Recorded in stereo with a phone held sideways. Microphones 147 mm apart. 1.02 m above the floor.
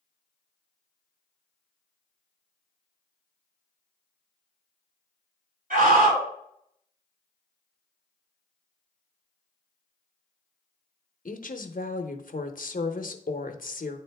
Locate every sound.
5.7 s a scream: 70° right (ahead or behind), 2 m
11.2 s a woman speaking: 70° left (ahead or behind), 0.8 m